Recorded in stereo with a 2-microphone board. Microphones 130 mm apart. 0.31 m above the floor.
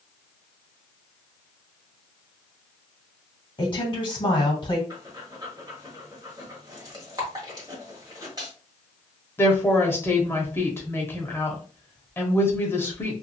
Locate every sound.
3.6 s a woman speaking: 40° left (ahead or behind), 1.7 m
4.9 s breathing: 30° right (ahead or behind), 1.3 m
9.4 s a woman speaking: 20° left (ahead or behind), 0.9 m